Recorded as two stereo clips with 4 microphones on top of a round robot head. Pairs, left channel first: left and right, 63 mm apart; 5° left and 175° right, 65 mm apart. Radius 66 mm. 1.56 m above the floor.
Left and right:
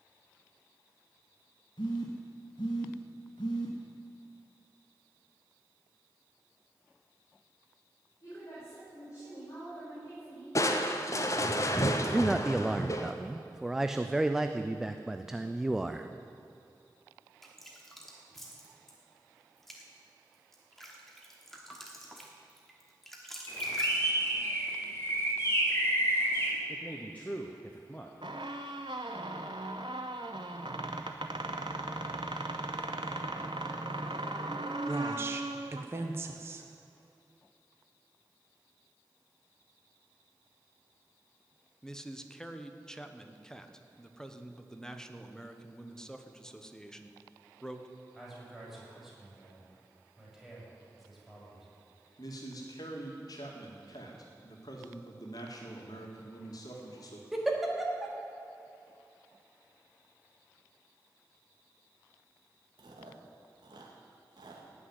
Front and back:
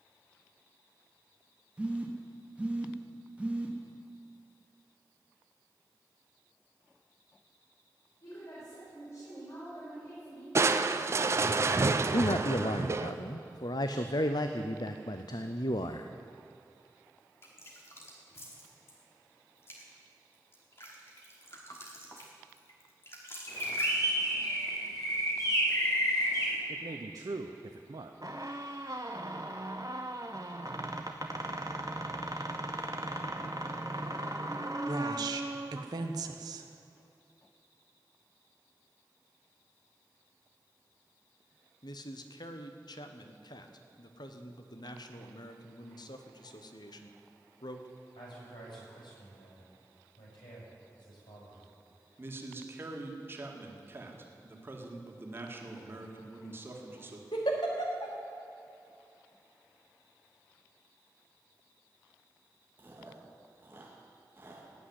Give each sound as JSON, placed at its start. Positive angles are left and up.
{"t": 1.8, "sound": "a phone buzzing", "azimuth_deg": 115, "distance_m": 1.4}
{"t": 8.2, "sound": "a woman speaking", "azimuth_deg": 45, "distance_m": 6.5}
{"t": 10.6, "sound": "crushing", "azimuth_deg": 140, "distance_m": 0.8}
{"t": 12.1, "sound": "a man speaking", "azimuth_deg": -5, "distance_m": 0.5}
{"t": 17.4, "sound": "dripping", "azimuth_deg": 10, "distance_m": 1.1}
{"t": 23.5, "sound": "a bird", "azimuth_deg": 35, "distance_m": 3.5}
{"t": 26.7, "sound": "a man speaking", "azimuth_deg": 160, "distance_m": 0.8}
{"t": 28.2, "sound": "a squeak", "azimuth_deg": -120, "distance_m": 0.6}
{"t": 34.9, "sound": "a woman speaking", "azimuth_deg": -150, "distance_m": 1.0}
{"t": 41.8, "sound": "a man speaking", "azimuth_deg": 10, "distance_m": 1.1}
{"t": 48.1, "sound": "a man speaking", "azimuth_deg": 0, "distance_m": 6.5}
{"t": 52.2, "sound": "a man speaking", "azimuth_deg": 130, "distance_m": 1.9}
{"t": 57.3, "sound": "a giggle", "azimuth_deg": -5, "distance_m": 1.4}
{"t": 62.8, "sound": "chewing", "azimuth_deg": -110, "distance_m": 1.9}